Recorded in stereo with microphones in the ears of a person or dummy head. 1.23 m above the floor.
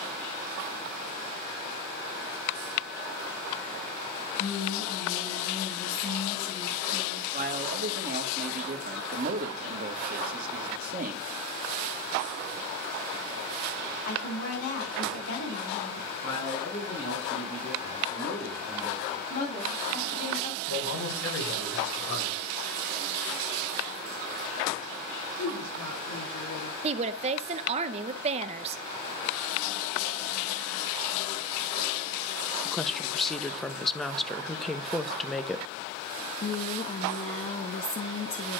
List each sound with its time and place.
4.4 s a woman speaking: 85° left, 5 m
7.3 s a man speaking: 50° right (ahead or behind), 1.3 m
14.1 s a woman speaking: 75° left (ahead or behind), 4.5 m
16.2 s a man speaking: 65° left (ahead or behind), 5 m
19.3 s a woman speaking: 45° left (ahead or behind), 2.5 m
20.7 s a man speaking: 80° left, 4.5 m
25.4 s a woman speaking: 75° left (ahead or behind), 3.5 m
26.8 s a woman speaking: 30° right (ahead or behind), 0.6 m
32.6 s a woman speaking: 10° left (ahead or behind), 0.7 m
36.4 s a woman speaking: 40° left (ahead or behind), 0.8 m